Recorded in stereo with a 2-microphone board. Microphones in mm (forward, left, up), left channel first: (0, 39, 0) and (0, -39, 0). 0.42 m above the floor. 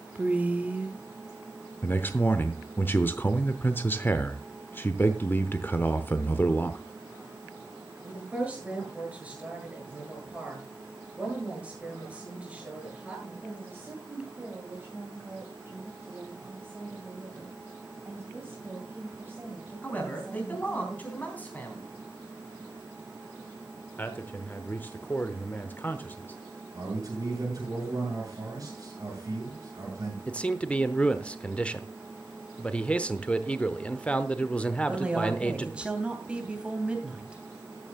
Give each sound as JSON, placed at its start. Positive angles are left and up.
{"t": 0.1, "sound": "a woman speaking", "side_deg": -20, "distance_m": 1.0}
{"t": 1.8, "sound": "a man speaking", "side_deg": 25, "distance_m": 0.8}
{"t": 8.0, "sound": "a woman speaking", "side_deg": -15, "distance_m": 8.0}
{"t": 13.4, "sound": "a woman speaking", "side_deg": -30, "distance_m": 3.0}
{"t": 19.8, "sound": "a man speaking", "side_deg": 20, "distance_m": 3.5}
{"t": 24.0, "sound": "a man speaking", "side_deg": 25, "distance_m": 0.9}
{"t": 26.7, "sound": "a man speaking", "side_deg": -50, "distance_m": 7.0}
{"t": 30.3, "sound": "a man speaking", "side_deg": 15, "distance_m": 0.8}
{"t": 34.9, "sound": "a woman speaking", "side_deg": -15, "distance_m": 3.0}